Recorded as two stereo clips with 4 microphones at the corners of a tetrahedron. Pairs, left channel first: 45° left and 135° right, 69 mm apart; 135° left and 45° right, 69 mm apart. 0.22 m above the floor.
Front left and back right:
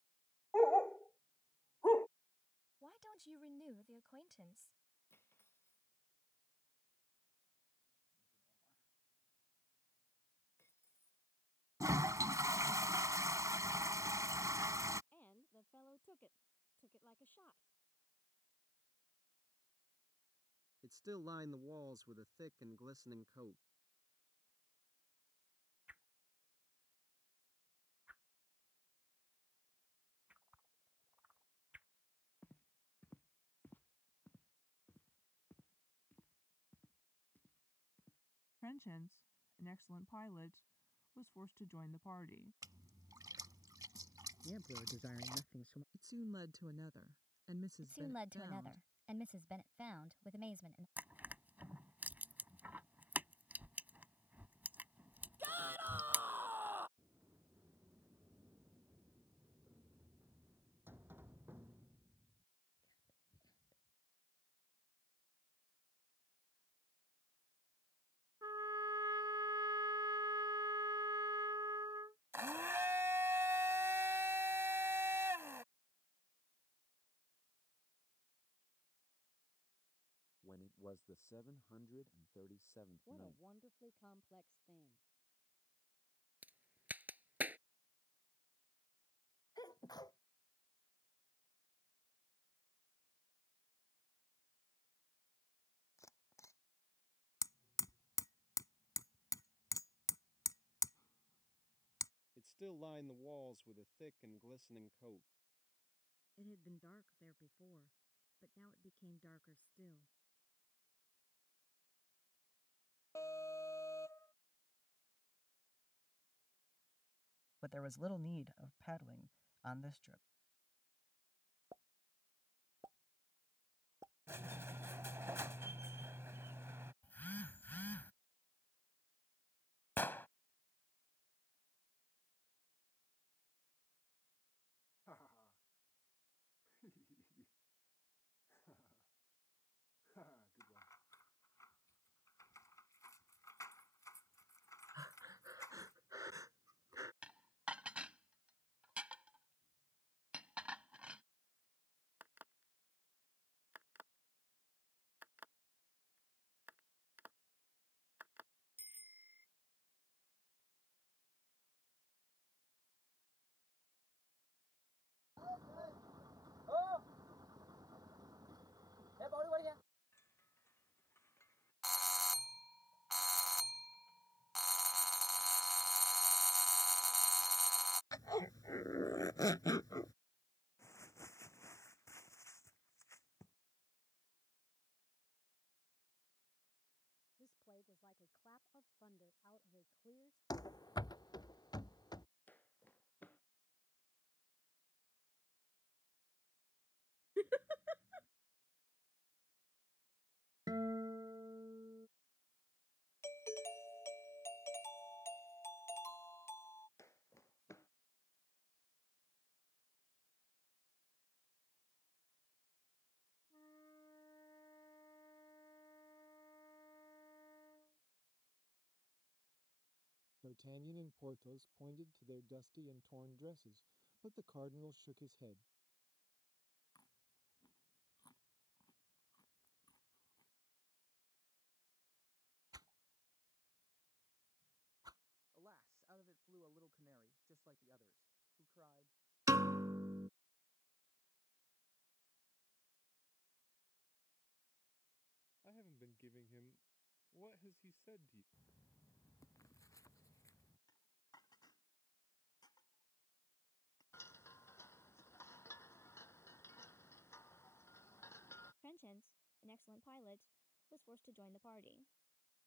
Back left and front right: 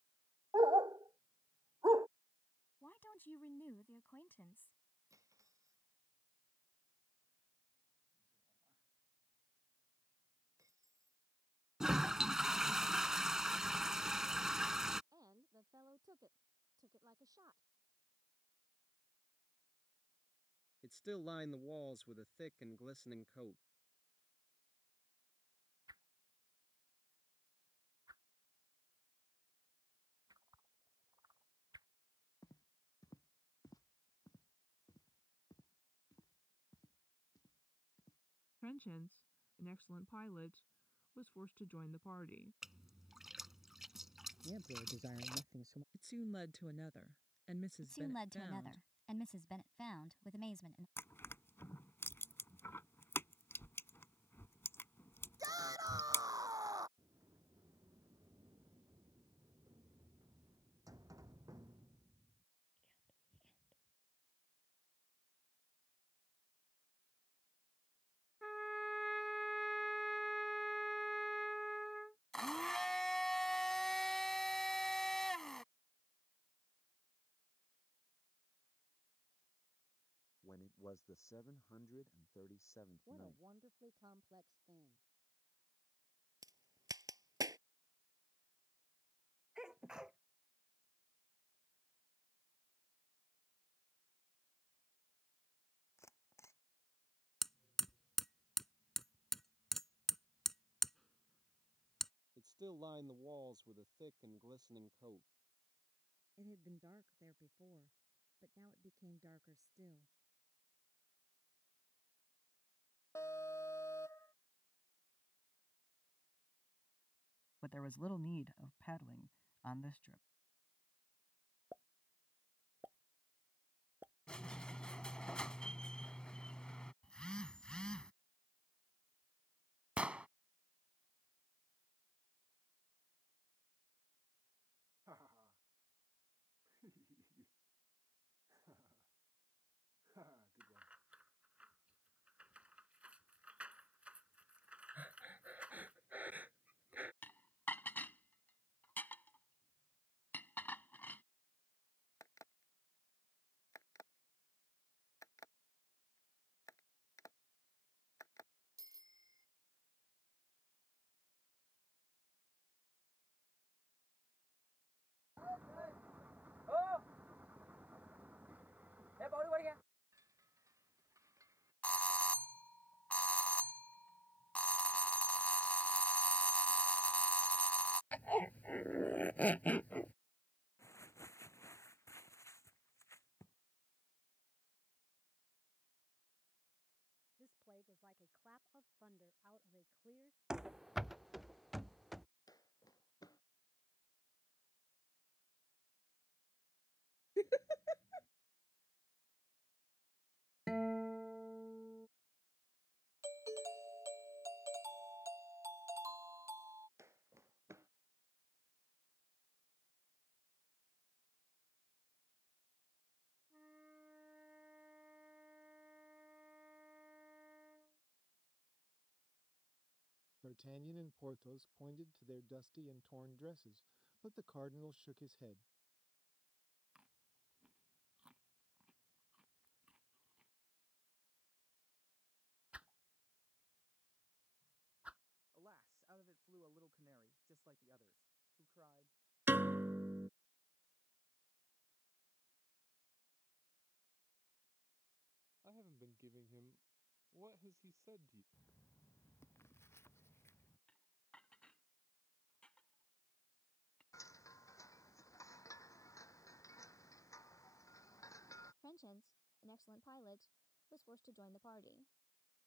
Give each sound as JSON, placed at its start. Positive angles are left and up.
{"t": 0.5, "sound": "a dog barking", "azimuth_deg": -35}
{"t": 2.8, "sound": "a woman speaking", "azimuth_deg": 140}
{"t": 5.1, "sound": "cutlery clinking", "azimuth_deg": -5}
{"t": 11.8, "sound": "a toilet flushing", "azimuth_deg": -125}
{"t": 15.1, "sound": "a woman speaking", "azimuth_deg": -15}
{"t": 20.8, "sound": "a man speaking", "azimuth_deg": -140}
{"t": 25.9, "sound": "a whoosh", "azimuth_deg": -65}
{"t": 32.4, "sound": "footsteps", "azimuth_deg": 110}
{"t": 38.6, "sound": "a woman speaking", "azimuth_deg": 80}
{"t": 42.6, "sound": "a splash", "azimuth_deg": -130}
{"t": 44.4, "sound": "a man speaking", "azimuth_deg": -25}
{"t": 45.9, "sound": "a woman speaking", "azimuth_deg": -135}
{"t": 47.8, "sound": "a woman speaking", "azimuth_deg": -160}
{"t": 51.0, "sound": "crushing", "azimuth_deg": 170}
{"t": 55.4, "sound": "a shout", "azimuth_deg": -75}
{"t": 57.0, "sound": "a sliding door", "azimuth_deg": -75}
{"t": 62.8, "sound": "whispering", "azimuth_deg": 55}
{"t": 68.4, "sound": "a trumpet", "azimuth_deg": -135}
{"t": 72.3, "sound": "a blender", "azimuth_deg": -145}
{"t": 80.4, "sound": "a man speaking", "azimuth_deg": 95}
{"t": 83.1, "sound": "a woman speaking", "azimuth_deg": -30}
{"t": 86.4, "sound": "a crack", "azimuth_deg": -70}
{"t": 89.5, "sound": "a sneeze", "azimuth_deg": 35}
{"t": 96.0, "sound": "a camera shutter", "azimuth_deg": 90}
{"t": 97.4, "sound": "hammering", "azimuth_deg": 50}
{"t": 102.4, "sound": "a man speaking", "azimuth_deg": -50}
{"t": 106.4, "sound": "a woman speaking", "azimuth_deg": -20}
{"t": 113.2, "sound": "an alarm", "azimuth_deg": 90}
{"t": 117.6, "sound": "a man speaking", "azimuth_deg": 130}
{"t": 121.7, "sound": "a pop", "azimuth_deg": -105}
{"t": 124.3, "sound": "a squeak", "azimuth_deg": -155}
{"t": 127.0, "sound": "a phone buzzing", "azimuth_deg": 70}
{"t": 130.0, "sound": "an explosion", "azimuth_deg": 15}
{"t": 135.1, "sound": "laughter", "azimuth_deg": -10}
{"t": 140.6, "sound": "keys jangling", "azimuth_deg": 25}
{"t": 144.9, "sound": "breathing", "azimuth_deg": -110}
{"t": 147.2, "sound": "dishes clattering", "azimuth_deg": 170}
{"t": 152.2, "sound": "an alarm clock", "azimuth_deg": 165}
{"t": 158.8, "sound": "a bicycle bell", "azimuth_deg": -75}
{"t": 165.4, "sound": "a shout", "azimuth_deg": -110}
{"t": 170.1, "sound": "a chime", "azimuth_deg": -5}
{"t": 171.8, "sound": "a doorbell", "azimuth_deg": 135}
{"t": 178.1, "sound": "a zipper", "azimuth_deg": 70}
{"t": 180.8, "sound": "crumpling", "azimuth_deg": 90}
{"t": 187.4, "sound": "a woman speaking", "azimuth_deg": 30}
{"t": 190.5, "sound": "running footsteps", "azimuth_deg": 35}
{"t": 192.5, "sound": "footsteps", "azimuth_deg": 110}
{"t": 197.4, "sound": "a giggle", "azimuth_deg": 165}
{"t": 200.7, "sound": "a guitar", "azimuth_deg": -130}
{"t": 203.2, "sound": "a doorbell", "azimuth_deg": 0}
{"t": 207.0, "sound": "footsteps", "azimuth_deg": 0}
{"t": 213.5, "sound": "a flute", "azimuth_deg": 25}
{"t": 220.4, "sound": "a man speaking", "azimuth_deg": -125}
{"t": 226.9, "sound": "chewing", "azimuth_deg": 30}
{"t": 232.7, "sound": "a whoosh", "azimuth_deg": -115}
{"t": 235.5, "sound": "a man speaking", "azimuth_deg": -85}
{"t": 239.5, "sound": "a piano", "azimuth_deg": -100}
{"t": 245.6, "sound": "a man speaking", "azimuth_deg": -5}
{"t": 248.5, "sound": "writing", "azimuth_deg": 85}
{"t": 250.9, "sound": "dishes clattering", "azimuth_deg": 60}
{"t": 254.1, "sound": "a chime", "azimuth_deg": 95}
{"t": 258.8, "sound": "a woman speaking", "azimuth_deg": 100}